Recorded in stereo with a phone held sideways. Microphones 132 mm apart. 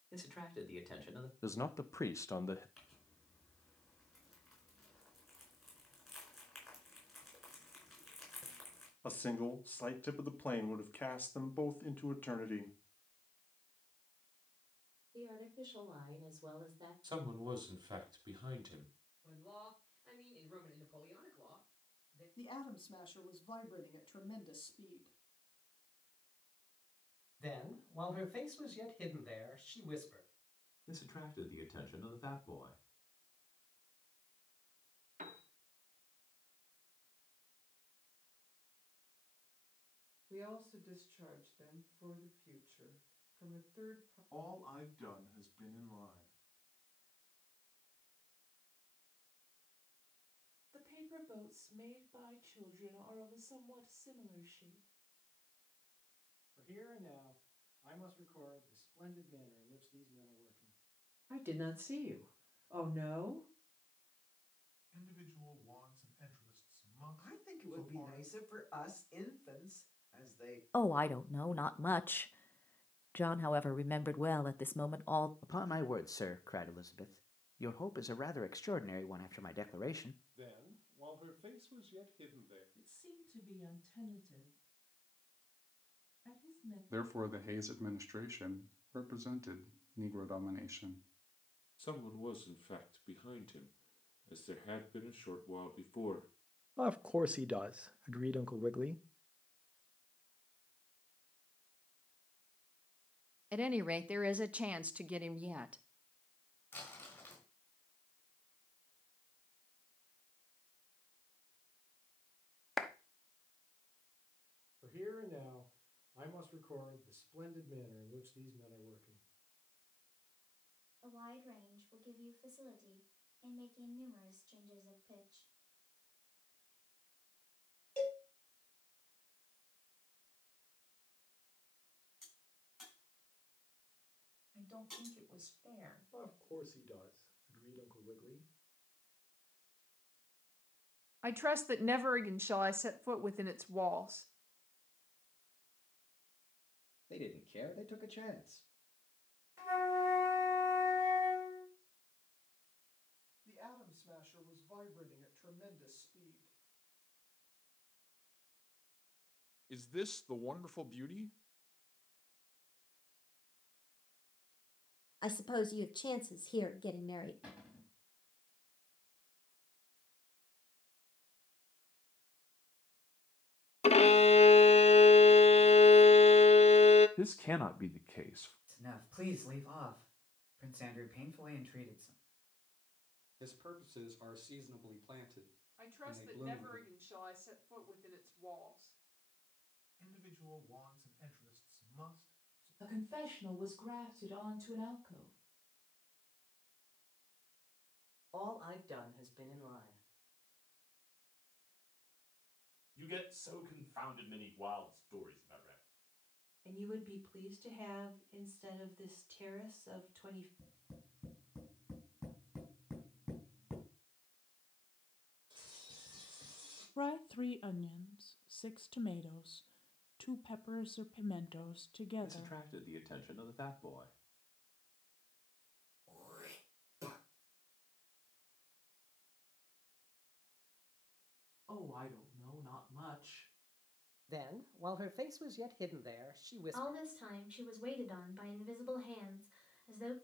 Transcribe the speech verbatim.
This attracted the attention of the... Is not the priest on the... A single, slight tip of the plane would have cast them both into eternity. The artificial line as well as that... Someone was, in fact, behind him. In law, I mean in Roman and Napoleonic law. The, the atom smasher was vibrating at tremendous speed. Then, while her face was yet hidden there, she whispered. This attracted the attention of the fat boy. We also discharge them for the future from a third party. All I've done has been in line. The paper boats made by children are of a somewhat similar shape. For here and now, I must record the splendid manner in which these men are working. I did not see you. Oh, no? Individual wants and interests must... I think it would be nicer for us infants as they... Oh, I don't know, not much. John, however, remembered well at this moment all... Upon my word, sir, cried Elizabeth, your hope is a rather extraordinary one after my declaration. Then, while her face was yet hidden there... It seemed to be untenanted. At his mention... Therefore, the Hayes administration represented Negro domination. Someone was, in fact, behind him, as there had been a short while before. Of course he does, agreed Uncle Wiggily. At any rate, there is a chance to get him yet. For here and now, I must record the splendid manner in which these men are working. A wide range will give you facility in making numerous changes of pitch. I don't think it was fair. Of course he does, agreed Uncle Wiggily. I trust that never again shall I set foot within its walls. They didn't care, they took a chance. The atom smasher was vibrating at tremendous speed. Is this the wonderful beauty? I suppose you have chances here at getting married. This cannot be the case. It's enough. Please leave off. Prince Andrew painfully entreated some. His purposes are seasonably planted. I trust that never again shall I set foot within its walls. Individual wants and interests must... A confessional was grafted onto an alcove. All I've done has been in line. You get so confounded many wild stories about Rex. And you would be pleased to have, instead of this terrace of twenty... Fry three onions, six tomatoes, two peppers or pimentos together. This attracted the attention of the fat boy. Oh, I don't know, not much. Then, while her face was yet hidden there, she whispered. All this time she was waited on by invisible hands, as though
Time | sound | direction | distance
0.1 | a man speaking | centre (ahead or behind) | 3 m
1.4 | a man speaking | 20° left (ahead or behind) | 0.8 m
2.8 | crumpling | centre (ahead or behind) | 5 m
9.0 | a man speaking | 15° left (ahead or behind) | 1.7 m
15.1 | a woman speaking | 30° right (ahead or behind) | 4.5 m
17.0 | a man speaking | 35° right (ahead or behind) | 3 m
19.2 | a man speaking | 5° right (ahead or behind) | 5 m
22.4 | a woman speaking | 40° left (ahead or behind) | 2 m
27.4 | a man speaking | 5° left (ahead or behind) | 5.5 m
30.9 | a man speaking | 25° left (ahead or behind) | 3 m
35.2 | a piano | 75° right (ahead or behind) | 1.1 m
40.3 | a woman speaking | 15° right (ahead or behind) | 4 m
44.3 | a man speaking | 5° right (ahead or behind) | 8 m
50.7 | a woman speaking | 25° right (ahead or behind) | 3 m
56.6 | a man speaking | 10° right (ahead or behind) | 7.5 m
61.3 | a woman speaking | 15° right (ahead or behind) | 2.5 m
64.9 | a man speaking | 10° right (ahead or behind) | 7 m
67.2 | a woman speaking | 10° left (ahead or behind) | 3.5 m
70.7 | a woman speaking | 15° left (ahead or behind) | 0.6 m
75.4 | a man speaking | 25° left (ahead or behind) | 0.7 m
80.3 | a man speaking | 45° right (ahead or behind) | 2.5 m
82.8 | a woman speaking | 5° left (ahead or behind) | 6 m
86.9 | a man speaking | 25° right (ahead or behind) | 1.5 m
91.8 | a man speaking | 40° left (ahead or behind) | 1.4 m
96.8 | a man speaking | 10° right (ahead or behind) | 0.6 m
103.5 | a woman speaking | 10° right (ahead or behind) | 0.8 m
106.7 | crumpling | 15° left (ahead or behind) | 3.5 m
112.8 | a clap | centre (ahead or behind) | 1.0 m
114.8 | a man speaking | 20° right (ahead or behind) | 3.5 m
121.0 | a woman speaking | 30° right (ahead or behind) | 5 m
128.0 | a cowbell | 10° left (ahead or behind) | 4 m
132.2 | a crack | centre (ahead or behind) | 7.5 m
134.5 | a woman speaking | 10° right (ahead or behind) | 5.5 m
136.1 | a man speaking | 15° left (ahead or behind) | 3 m
141.2 | a woman speaking | 20° right (ahead or behind) | 0.8 m
147.1 | a man speaking | 50° left (ahead or behind) | 1.3 m
149.6 | a flute | 20° right (ahead or behind) | 4.5 m
153.4 | a woman speaking | 15° right (ahead or behind) | 7 m
159.7 | a man speaking | 5° left (ahead or behind) | 0.6 m
165.2 | a woman speaking | 35° left (ahead or behind) | 0.9 m
167.4 | a cupboard door | 10° right (ahead or behind) | 4 m
173.8 | a violin | 50° left (ahead or behind) | 0.5 m
177.2 | a man speaking | 15° left (ahead or behind) | 0.5 m
178.7 | a man speaking | 10° right (ahead or behind) | 4 m
183.4 | a man speaking | 35° right (ahead or behind) | 2.5 m
185.8 | a woman speaking | 15° right (ahead or behind) | 3 m
190.0 | a man speaking | 10° right (ahead or behind) | 7 m
192.8 | a woman speaking | 25° right (ahead or behind) | 4.5 m
198.3 | a man speaking | 30° right (ahead or behind) | 5 m
203.0 | a man speaking | 20° right (ahead or behind) | 6.5 m
206.7 | a woman speaking | 15° right (ahead or behind) | 4 m
210.6 | tapping | 5° left (ahead or behind) | 6 m
215.5 | a bird | 35° right (ahead or behind) | 4 m
217.0 | a woman speaking | 40° left (ahead or behind) | 0.5 m
222.2 | a man speaking | 30° left (ahead or behind) | 1.8 m
226.1 | throat clearing | 25° right (ahead or behind) | 3.5 m
231.7 | a woman speaking | 20° right (ahead or behind) | 7.5 m
234.3 | a man speaking | 30° right (ahead or behind) | 0.9 m
236.7 | a woman speaking | 10° right (ahead or behind) | 3.5 m